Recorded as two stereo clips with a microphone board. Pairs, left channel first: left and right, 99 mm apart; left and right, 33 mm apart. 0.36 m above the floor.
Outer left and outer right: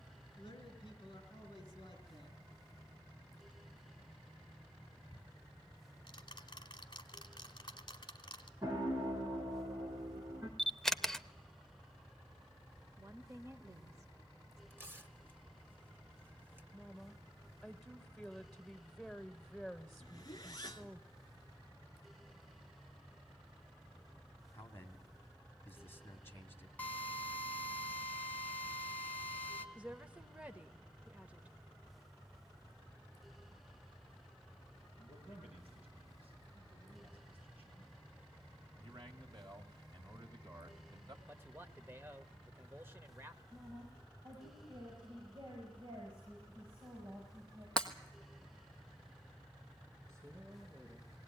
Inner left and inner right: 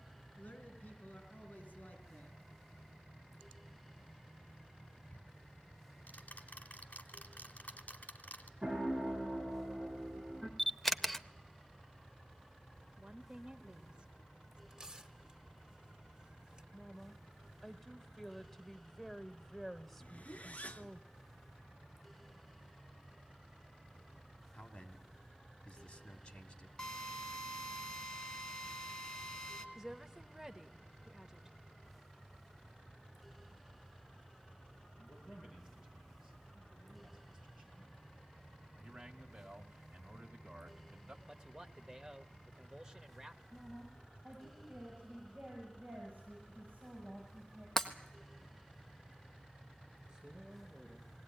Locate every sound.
0.4 s a man speaking: 45° left (ahead or behind), 5 m
5.1 s ticking: 50° left (ahead or behind), 1.8 m
8.6 s a piano: 30° right (ahead or behind), 4 m
10.6 s a camera shutter: 5° left (ahead or behind), 0.5 m
13.0 s a woman speaking: 30° right (ahead or behind), 0.9 m
14.7 s tearing paper: 25° right (ahead or behind), 1.2 m
16.7 s a woman speaking: centre (ahead or behind), 1.1 m
20.0 s a zipper: 45° left (ahead or behind), 1.1 m
24.5 s a man speaking: 25° left (ahead or behind), 2.5 m
26.8 s a drill: 15° left (ahead or behind), 1.6 m
29.8 s a woman speaking: 15° right (ahead or behind), 0.9 m
35.0 s a man speaking: 15° right (ahead or behind), 9 m
38.8 s a man speaking: 50° right (ahead or behind), 2 m
41.3 s a man speaking: 25° right (ahead or behind), 1.0 m
43.5 s a woman speaking: 50° right (ahead or behind), 8 m
47.8 s breaking glass: 10° left (ahead or behind), 1.4 m
50.1 s a man speaking: 30° right (ahead or behind), 6 m